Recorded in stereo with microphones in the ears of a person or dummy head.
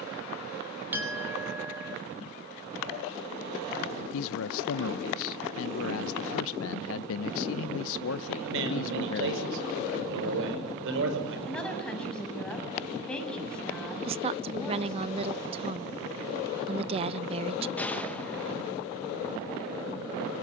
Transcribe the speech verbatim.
These were of slimmer weights, and whereas the first men had been exceedingly swarthy, these were very easy. In other countries of Europe, baking is not. His thoughts were running on little Tom, on the dead and buried children.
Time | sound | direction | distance
0.9 | a clink | 10° right (ahead or behind) | 4 m
4.1 | a man speaking | 80° left | 0.6 m
8.4 | a man speaking | 75° right (ahead or behind) | 5.5 m
11.5 | a woman speaking | 5° left (ahead or behind) | 8 m
14.1 | a woman speaking | 35° right (ahead or behind) | 0.6 m
17.8 | a gunshot | 10° left (ahead or behind) | 1.3 m